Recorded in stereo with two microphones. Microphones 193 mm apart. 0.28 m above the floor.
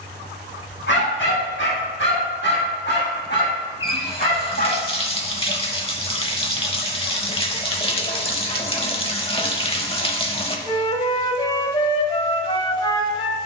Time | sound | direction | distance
0.9 | a dog barking | 85° left | 3.5 m
3.8 | a running tap | 30° left (ahead or behind) | 0.8 m
10.7 | a flute | 25° left (ahead or behind) | 0.8 m